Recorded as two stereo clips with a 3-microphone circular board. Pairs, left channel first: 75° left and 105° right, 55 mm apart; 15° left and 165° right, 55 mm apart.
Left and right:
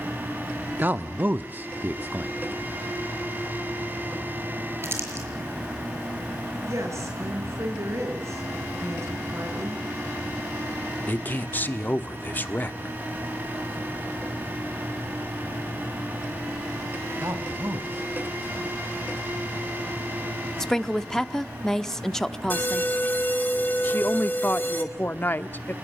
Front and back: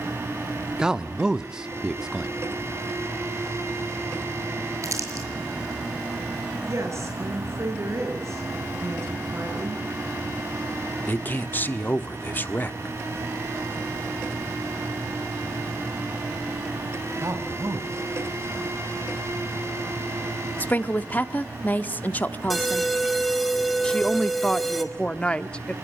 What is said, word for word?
Golly Moses, he exclaimed. Yes, I'm afraid there is, he answered quietly. They can't see over this wreck. Golly Moses. Sprinkle with pepper, mace, and chopped parsley. She only thought you a poor knight.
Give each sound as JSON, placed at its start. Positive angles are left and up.
{"t": 0.8, "sound": "a man speaking", "azimuth_deg": -95, "distance_m": 0.9}
{"t": 4.8, "sound": "crumpling", "azimuth_deg": -145, "distance_m": 5.5}
{"t": 6.6, "sound": "a woman speaking", "azimuth_deg": -135, "distance_m": 8.0}
{"t": 11.1, "sound": "a man speaking", "azimuth_deg": 45, "distance_m": 1.2}
{"t": 17.2, "sound": "a man speaking", "azimuth_deg": -140, "distance_m": 4.0}
{"t": 20.6, "sound": "a woman speaking", "azimuth_deg": 0, "distance_m": 0.9}
{"t": 22.5, "sound": "an alarm", "azimuth_deg": 105, "distance_m": 2.5}
{"t": 23.8, "sound": "a woman speaking", "azimuth_deg": 70, "distance_m": 1.0}